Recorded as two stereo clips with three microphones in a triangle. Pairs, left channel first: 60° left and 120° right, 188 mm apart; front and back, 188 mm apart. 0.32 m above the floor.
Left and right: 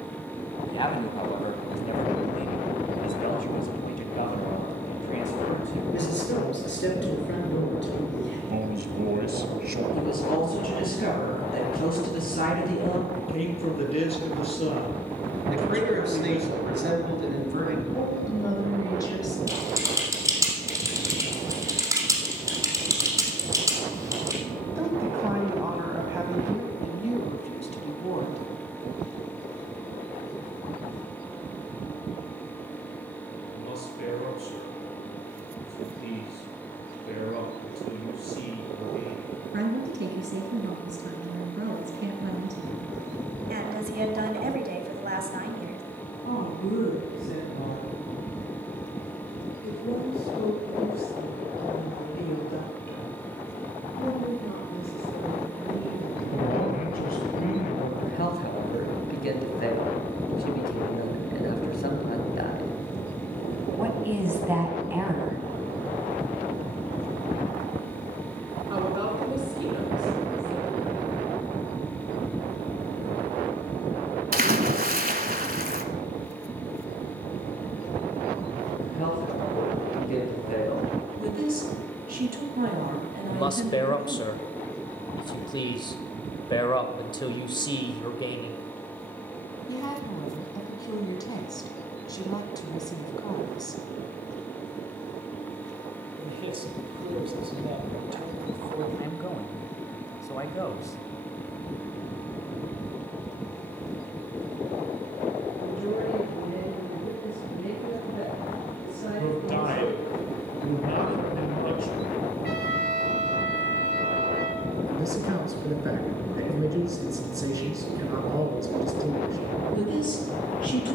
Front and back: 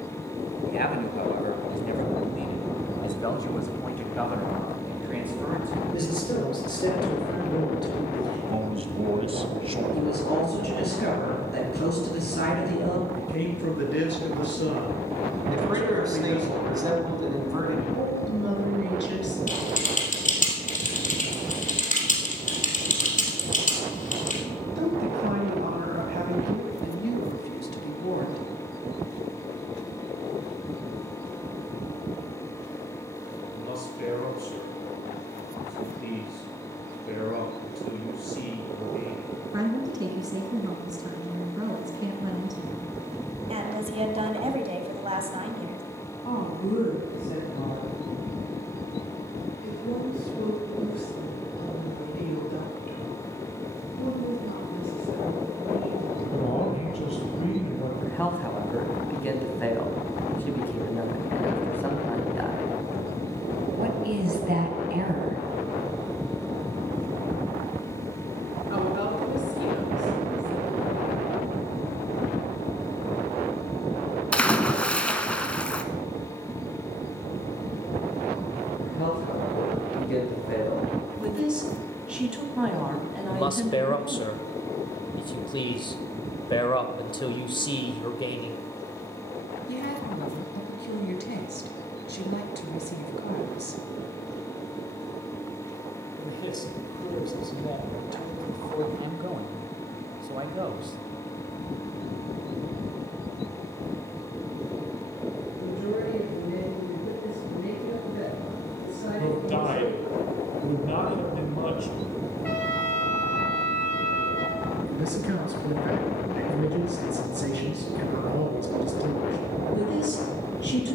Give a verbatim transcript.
The avenue, however, was never completed, as Belcher was appointed governor and transferred to Missus Phillips stepped to the front door to Holmes' voice short. He was also to discover that close to the side of the elevator came from the disk of the sun. The crater of Snape resembled an inverted Mother Nature's. Don't decline the honor of having you and you refuse to be warned. You must bear up, sir. So please, bear up until you see the baby. I want to take you safely home this time, and your brothers can't run into you. And as he had done every day for the last nine years. Oh, good, said Mom. If one spoke loosely on the real doctor, one would not necessarily believe. Well, he just agreed with her health, however, began to fail. She became a nun, and after some time died. What is that error? How about the mosquitoes? With this, she took my arm, and I must bear up, sir. If you please, bear up until you see your gaining. He had, however, a peculiar taste. She liked to receive calls. The hiss of the clears is low before I'm going, so I goes. The majority of the men who witnessed the making of the bed decided who died would not have been much. This accounts for the fact that images and sensations cannot always be distinguished. With this, she took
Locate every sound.
0.7 s a man speaking: straight ahead, 1.9 m; by 5.8 s 105° left, 2 m
5.9 s a man speaking: 65° left, 5.5 m
8.5 s a man speaking: 125° right, 1.6 m
9.9 s a woman speaking: 25° left, 5 m
13.1 s a man speaking: 5° left, 4.5 m
15.5 s a man speaking: 110° right, 2.5 m
17.9 s a woman speaking: 10° right, 5 m
19.5 s typing on a keyboard: 45° right, 3 m
24.8 s a woman speaking: 165° left, 1.7 m
26.7 s a woman speaking: 10° left, 2 m
33.5 s a man speaking: 35° left, 7 m
39.5 s a woman speaking: 110° right, 4 m
43.5 s a woman speaking: 130° right, 2 m
46.2 s a woman speaking: 45° left, 2.5 m
49.6 s a woman speaking: 30° left, 7.5 m
56.3 s a man speaking: 45° left, 1.4 m
58.0 s a man speaking: 75° left, 2 m
63.8 s a woman speaking: 165° left, 2.5 m
68.7 s a woman speaking: 175° left, 4.5 m
74.3 s a splash: 85° right, 1.1 m
78.8 s a man speaking: 15° left, 5.5 m
81.2 s a woman speaking: 95° right, 2.5 m
83.3 s a man speaking: 30° left, 1.1 m
89.7 s a woman speaking: 5° right, 2 m
96.2 s a man speaking: 65° right, 2 m
99.0 s a man speaking: 130° left, 1.2 m
105.6 s a woman speaking: 10° left, 5 m
109.2 s a man speaking: 35° left, 2.5 m
112.4 s a trumpet: 80° left, 3.5 m
114.9 s a man speaking: 170° left, 3.5 m
119.7 s a woman speaking: 15° left, 8 m